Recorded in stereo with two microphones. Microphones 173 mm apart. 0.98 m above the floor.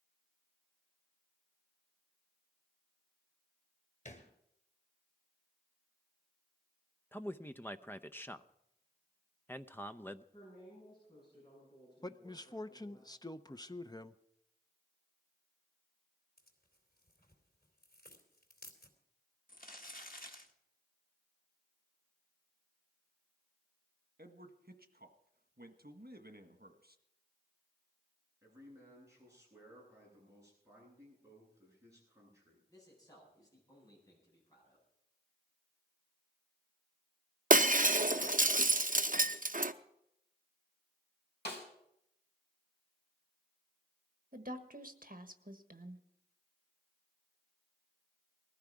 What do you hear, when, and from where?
4.0 s a thud: 45° left (ahead or behind), 2 m
7.1 s a man speaking: 10° left (ahead or behind), 0.6 m
10.3 s a woman speaking: 25° left (ahead or behind), 9 m
12.0 s a man speaking: 20° left (ahead or behind), 0.6 m
16.4 s tearing paper: 60° left (ahead or behind), 3 m
19.5 s crumpling: 55° left (ahead or behind), 1.4 m
24.2 s a man speaking: 60° right (ahead or behind), 1.5 m
28.4 s a man speaking: 15° right (ahead or behind), 10 m
32.7 s a man speaking: 20° left (ahead or behind), 9 m
37.5 s breaking glass: 50° right (ahead or behind), 0.6 m
41.5 s a snare drum: 75° left (ahead or behind), 3.5 m
44.3 s a woman speaking: 55° right (ahead or behind), 1.4 m